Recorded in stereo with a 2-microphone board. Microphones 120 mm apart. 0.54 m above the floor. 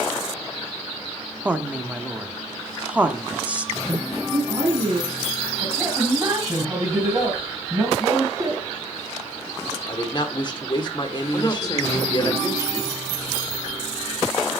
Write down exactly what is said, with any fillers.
Pardon me, my lord. Pardon me. Who are you? I can't imagine how we did it up. No one bit. I did not wish to waste my ammunition. I'm not saying it yet against you.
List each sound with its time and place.
1.4 s a woman speaking: 10° right (ahead or behind), 1.1 m
4.1 s a woman speaking: 35° right (ahead or behind), 4.5 m
5.6 s a man speaking: 15° right (ahead or behind), 4 m
9.9 s a man speaking: 35° left (ahead or behind), 1.6 m
11.3 s a man speaking: 35° left (ahead or behind), 1.9 m